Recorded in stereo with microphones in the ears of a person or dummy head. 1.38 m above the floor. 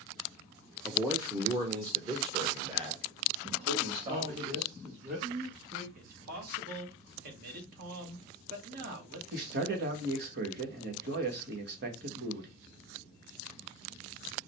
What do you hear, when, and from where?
0.8 s a man speaking: 5° right (ahead or behind), 0.6 m; by 5.1 s 45° right (ahead or behind), 2.5 m
4.1 s a man speaking: 70° right (ahead or behind), 2.5 m
6.0 s a man speaking: 60° right (ahead or behind), 1.5 m
9.3 s a man speaking: 70° right (ahead or behind), 1.3 m